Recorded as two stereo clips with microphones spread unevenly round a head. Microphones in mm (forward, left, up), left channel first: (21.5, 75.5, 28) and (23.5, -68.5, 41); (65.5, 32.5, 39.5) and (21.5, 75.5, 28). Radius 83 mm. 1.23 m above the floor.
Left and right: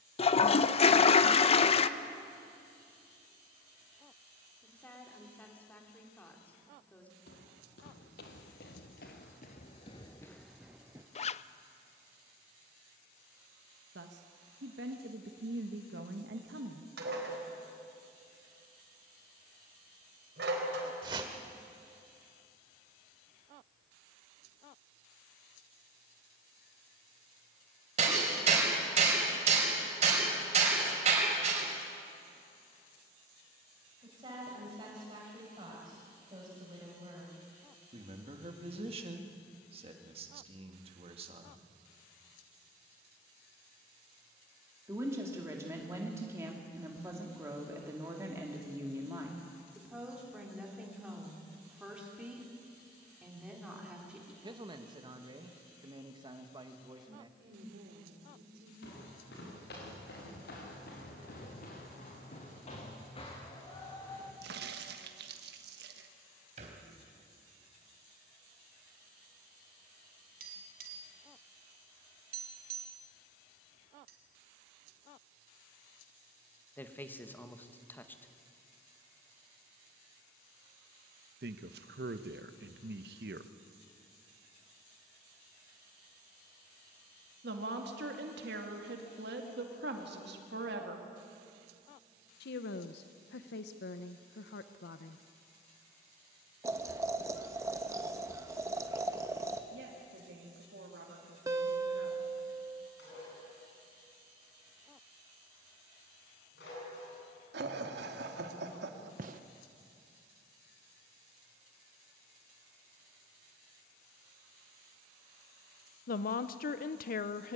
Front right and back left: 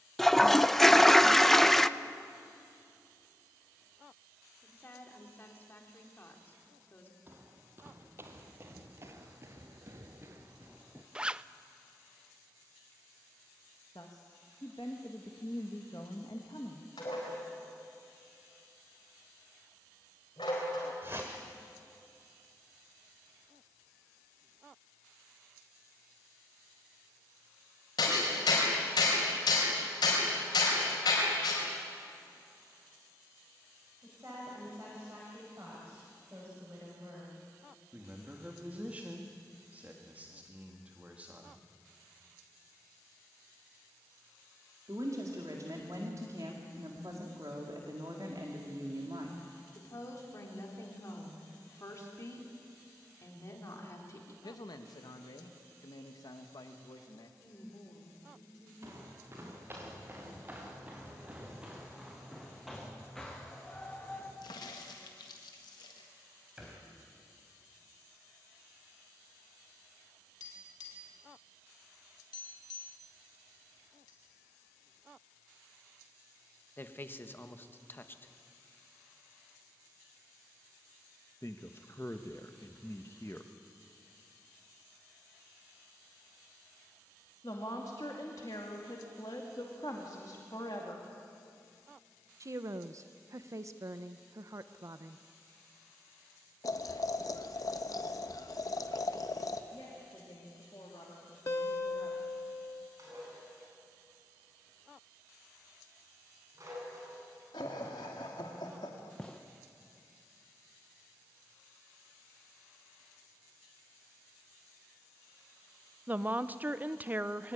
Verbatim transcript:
Sad, unsatisfactory thoughts. Those Thus, he benefited the community going and coming. the sad, unsatisfactory thoughts. Those who live and worry. Remember her position, said Missus Dean to her son. The Winchester Regiment went into camp near Pleasant Grove at the northern end of the Union line. Suppose bring nothing home. First beat, and then not have to eat. Gentlemen, said Andre, demanding silence by his voice and neck. Their faces almost touched. Think of her there and me here. The monster in terror had fled the premises forever. She arose, her face burning, her heart throbbing. Yes, said Jane before Robert pushed her The monster in terror had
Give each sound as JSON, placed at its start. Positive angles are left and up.
{"t": 0.2, "sound": "a toilet flushing", "azimuth_deg": 40, "distance_m": 0.7}
{"t": 4.6, "sound": "a woman speaking", "azimuth_deg": 10, "distance_m": 3.5}
{"t": 7.3, "sound": "footsteps", "azimuth_deg": 80, "distance_m": 3.0}
{"t": 11.2, "sound": "a zipper", "azimuth_deg": 70, "distance_m": 0.5}
{"t": 13.9, "sound": "a woman speaking", "azimuth_deg": -100, "distance_m": 1.2}
{"t": 17.0, "sound": "dishes clattering", "azimuth_deg": -85, "distance_m": 4.0}
{"t": 21.0, "sound": "a whoosh", "azimuth_deg": -145, "distance_m": 1.3}
{"t": 28.0, "sound": "hammering", "azimuth_deg": -45, "distance_m": 5.0}
{"t": 34.0, "sound": "a woman speaking", "azimuth_deg": -150, "distance_m": 6.0}
{"t": 37.9, "sound": "a man speaking", "azimuth_deg": -145, "distance_m": 1.7}
{"t": 44.9, "sound": "a woman speaking", "azimuth_deg": -160, "distance_m": 2.0}
{"t": 49.8, "sound": "a woman speaking", "azimuth_deg": -5, "distance_m": 3.5}
{"t": 54.4, "sound": "a man speaking", "azimuth_deg": -30, "distance_m": 1.8}
{"t": 57.4, "sound": "a woman speaking", "azimuth_deg": -90, "distance_m": 4.5}
{"t": 58.8, "sound": "footsteps", "azimuth_deg": 90, "distance_m": 7.5}
{"t": 64.4, "sound": "a crack", "azimuth_deg": -85, "distance_m": 1.5}
{"t": 66.6, "sound": "a thud", "azimuth_deg": -135, "distance_m": 3.0}
{"t": 70.4, "sound": "tapping", "azimuth_deg": -70, "distance_m": 3.0}
{"t": 76.8, "sound": "a man speaking", "azimuth_deg": 15, "distance_m": 1.6}
{"t": 81.4, "sound": "a man speaking", "azimuth_deg": -115, "distance_m": 0.9}
{"t": 87.4, "sound": "a woman speaking", "azimuth_deg": -100, "distance_m": 2.5}
{"t": 92.4, "sound": "a woman speaking", "azimuth_deg": 95, "distance_m": 0.7}
{"t": 96.6, "sound": "boiling", "azimuth_deg": -20, "distance_m": 1.2}
{"t": 99.7, "sound": "a woman speaking", "azimuth_deg": -95, "distance_m": 2.5}
{"t": 101.5, "sound": "a guitar", "azimuth_deg": -25, "distance_m": 0.9}
{"t": 103.0, "sound": "dishes clattering", "azimuth_deg": 100, "distance_m": 9.5}
{"t": 107.5, "sound": "laughter", "azimuth_deg": -85, "distance_m": 2.0}
{"t": 109.2, "sound": "a gunshot", "azimuth_deg": -125, "distance_m": 0.8}
{"t": 116.1, "sound": "a woman speaking", "azimuth_deg": 75, "distance_m": 0.6}